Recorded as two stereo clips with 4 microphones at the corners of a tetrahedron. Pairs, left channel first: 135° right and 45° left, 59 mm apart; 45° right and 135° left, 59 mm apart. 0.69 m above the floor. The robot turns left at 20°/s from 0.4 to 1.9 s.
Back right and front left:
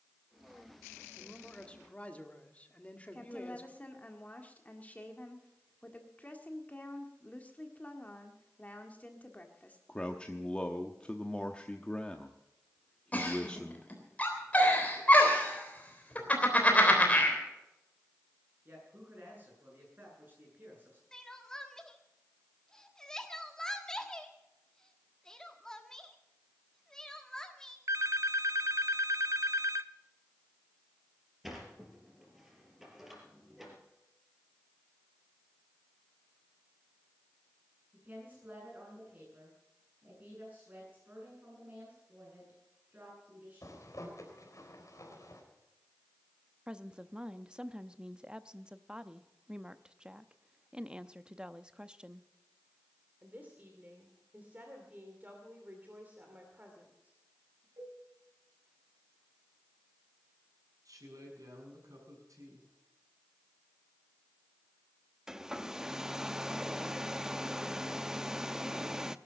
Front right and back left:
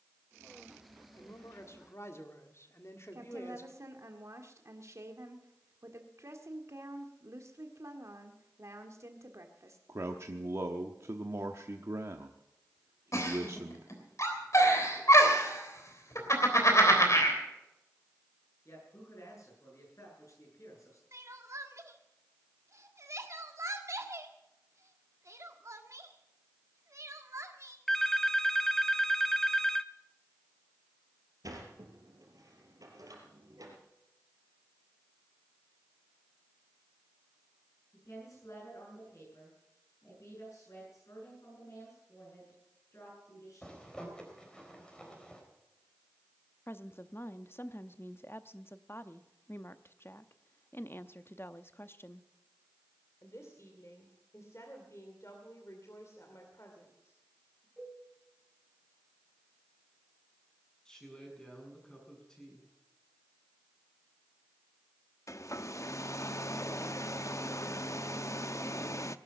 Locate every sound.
1.2 s a man speaking: 60° right, 1.8 m; by 4.1 s 75° right, 1.8 m
3.1 s a woman speaking: 165° left, 1.6 m
9.9 s a man speaking: 155° left, 0.9 m
13.1 s a giggle: 75° right, 3.5 m
18.6 s a man speaking: 10° right, 8 m
21.1 s crying: 145° left, 1.4 m
27.9 s a phone ringing: 35° left, 0.6 m
31.4 s a sliding door: 125° left, 3.5 m
37.9 s a woman speaking: 15° right, 8 m
43.6 s a zipper: 120° right, 4 m
46.7 s a woman speaking: 25° right, 0.7 m
53.2 s a woman speaking: 15° right, 2.5 m
57.8 s a cowbell: 50° left, 3 m
60.9 s a woman speaking: 30° left, 6.5 m
65.3 s a hair dryer: 35° right, 0.5 m